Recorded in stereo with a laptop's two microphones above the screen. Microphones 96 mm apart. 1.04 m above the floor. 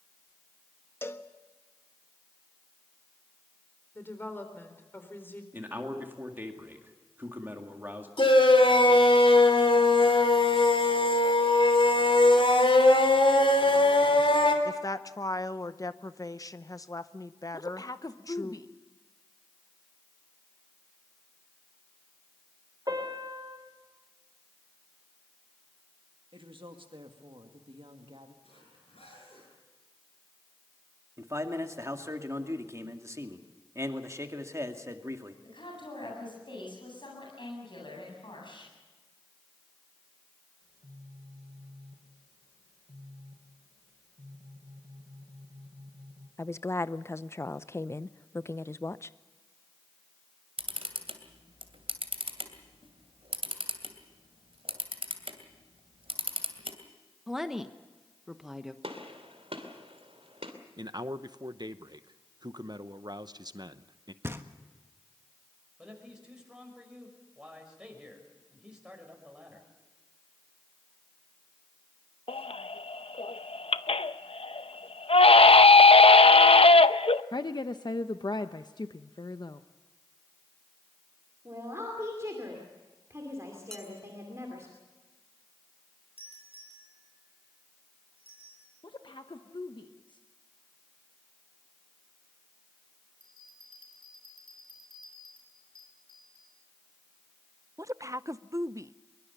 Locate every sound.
1.0 s a cowbell: 25° left (ahead or behind), 1.3 m
4.0 s a woman speaking: 25° left (ahead or behind), 4 m
5.5 s a man speaking: 20° right (ahead or behind), 2 m
8.2 s a shout: 65° left (ahead or behind), 3.5 m
14.7 s a woman speaking: 35° left (ahead or behind), 0.7 m
17.5 s a woman speaking: 40° left (ahead or behind), 0.8 m
22.9 s a piano: 40° right (ahead or behind), 4 m
26.3 s a woman speaking: 60° right (ahead or behind), 1.7 m
28.4 s a zipper: 85° left, 8 m
31.2 s a man speaking: 30° right (ahead or behind), 2 m
35.5 s a woman speaking: 55° left (ahead or behind), 8.5 m
40.6 s a phone buzzing: 45° right (ahead or behind), 5 m
46.4 s a woman speaking: 30° left (ahead or behind), 0.6 m
50.6 s a camera shutter: 75° right (ahead or behind), 2.5 m
57.3 s a woman speaking: 5° right (ahead or behind), 1.0 m
58.8 s a gunshot: 85° right, 2.5 m
60.8 s a man speaking: 45° right (ahead or behind), 0.8 m
64.2 s knocking: 25° right (ahead or behind), 1.4 m
65.8 s a man speaking: 10° right (ahead or behind), 6 m
72.3 s a baby crying: 80° left, 0.6 m
77.3 s a woman speaking: 45° left (ahead or behind), 0.5 m
81.5 s a woman speaking: 30° right (ahead or behind), 2.5 m
83.7 s dishes clattering: 5° left (ahead or behind), 7 m
86.2 s a doorbell: 85° left, 8.5 m
88.8 s a woman speaking: 55° left (ahead or behind), 1.0 m
93.2 s a bell: 60° left (ahead or behind), 4.5 m
97.8 s a woman speaking: 35° right (ahead or behind), 0.5 m